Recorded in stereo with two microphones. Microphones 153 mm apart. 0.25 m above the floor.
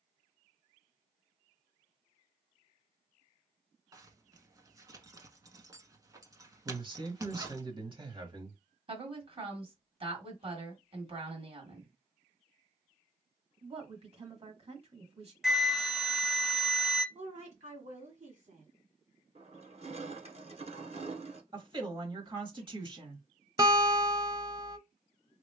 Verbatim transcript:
When the Savior ascended into heaven, cover with crumbs, dot with butter, and brown in the oven. What would become of our country if we should... All right, I will, he said. A fiddle on your Constitution.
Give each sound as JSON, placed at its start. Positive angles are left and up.
{"t": 3.9, "sound": "a zipper", "side_deg": -25, "distance_m": 0.7}
{"t": 6.7, "sound": "a man speaking", "side_deg": -35, "distance_m": 1.1}
{"t": 8.9, "sound": "a woman speaking", "side_deg": -40, "distance_m": 1.8}
{"t": 13.6, "sound": "a woman speaking", "side_deg": -45, "distance_m": 1.3}
{"t": 15.4, "sound": "a flute", "side_deg": -5, "distance_m": 0.7}
{"t": 17.1, "sound": "a woman speaking", "side_deg": -55, "distance_m": 1.9}
{"t": 19.4, "sound": "crushing", "side_deg": -50, "distance_m": 1.0}
{"t": 21.5, "sound": "a woman speaking", "side_deg": -35, "distance_m": 1.3}
{"t": 23.6, "sound": "a guitar", "side_deg": -25, "distance_m": 0.6}